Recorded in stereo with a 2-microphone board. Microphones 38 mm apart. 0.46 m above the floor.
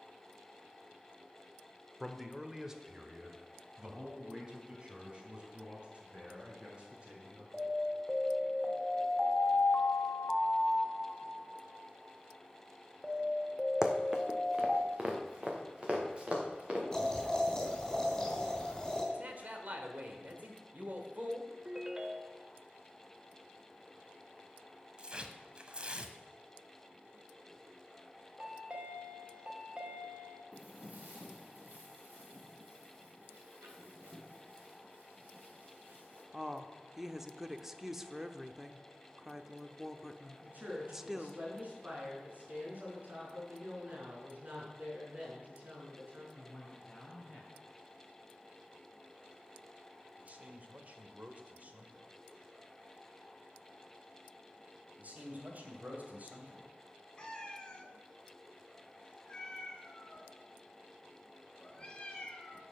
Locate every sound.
2.0 s a man speaking: centre (ahead or behind), 0.9 m; by 7.4 s 30° right (ahead or behind), 5.5 m
7.5 s an alarm: 10° left (ahead or behind), 1.4 m
13.8 s running footsteps: 15° right (ahead or behind), 1.4 m; by 16.8 s 30° right (ahead or behind), 4.5 m
16.9 s boiling: 15° left (ahead or behind), 3.5 m
19.1 s a man speaking: 50° right (ahead or behind), 1.6 m
21.6 s a ringtone: 20° right (ahead or behind), 0.7 m
25.0 s tearing paper: 30° right (ahead or behind), 1.0 m
28.4 s a chime: 30° right (ahead or behind), 1.4 m
30.5 s footsteps: 40° right (ahead or behind), 4 m; by 36.2 s 60° right (ahead or behind), 5.5 m
36.3 s a woman speaking: 15° right (ahead or behind), 0.7 m
40.4 s a woman speaking: 45° right (ahead or behind), 4.5 m
46.3 s a man speaking: 20° right (ahead or behind), 2.5 m
50.2 s a man speaking: 45° right (ahead or behind), 1.4 m
55.0 s a man speaking: 45° right (ahead or behind), 2.5 m
57.2 s a cat meowing: 25° left (ahead or behind), 2.5 m